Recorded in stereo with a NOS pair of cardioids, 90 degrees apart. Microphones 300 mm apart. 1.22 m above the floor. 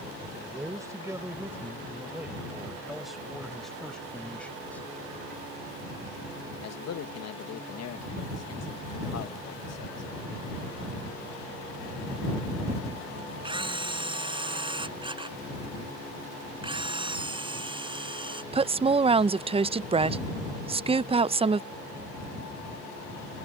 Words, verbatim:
Rose together with me in the lake where Pelus wore his first creation. As little can I believe the narrative of this incident in Apollo says. Put small rounds of toasted bread, scoop out some of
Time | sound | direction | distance
0.3 | a man speaking | 15° right | ?
6.6 | a man speaking | 60° left | ?
13.4 | a camera shutter | 15° right | ?
18.5 | a woman speaking | 20° right | ?